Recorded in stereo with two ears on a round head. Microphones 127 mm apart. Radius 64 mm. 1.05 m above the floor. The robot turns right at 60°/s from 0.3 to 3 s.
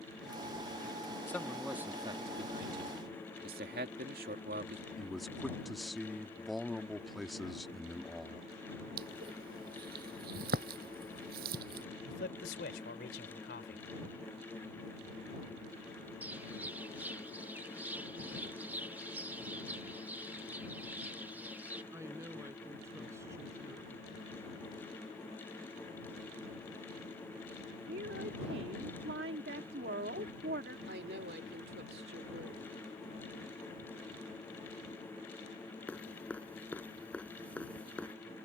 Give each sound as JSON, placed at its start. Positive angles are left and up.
{"t": 1.3, "sound": "a man speaking", "azimuth_deg": 165}
{"t": 5.0, "sound": "a man speaking", "side_deg": 0}
{"t": 9.0, "sound": "crushing", "side_deg": -75}
{"t": 12.1, "sound": "a man speaking", "side_deg": 80}
{"t": 16.2, "sound": "a bird", "side_deg": -15}
{"t": 21.9, "sound": "a woman speaking", "side_deg": -20}
{"t": 27.9, "sound": "a woman speaking", "side_deg": -80}
{"t": 30.9, "sound": "a woman speaking", "side_deg": -80}
{"t": 35.9, "sound": "dripping", "side_deg": 10}